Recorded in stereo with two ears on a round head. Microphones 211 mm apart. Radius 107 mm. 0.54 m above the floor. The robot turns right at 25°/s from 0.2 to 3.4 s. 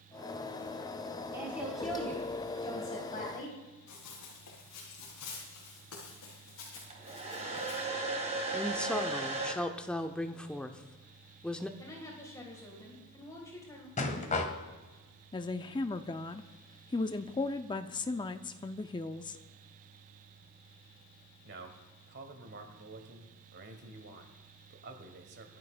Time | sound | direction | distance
1.3 | a woman speaking | 10° right | 3 m
3.9 | running footsteps | 75° left (ahead or behind) | 7.5 m
6.8 | a hair dryer | 25° right (ahead or behind) | 2.5 m
8.5 | a woman speaking | 5° left (ahead or behind) | 0.9 m
11.8 | a woman speaking | 15° left (ahead or behind) | 3 m
14.0 | a rattle | 30° left (ahead or behind) | 1.8 m
15.3 | a woman speaking | 20° left (ahead or behind) | 0.6 m
21.4 | a man speaking | 45° right (ahead or behind) | 2 m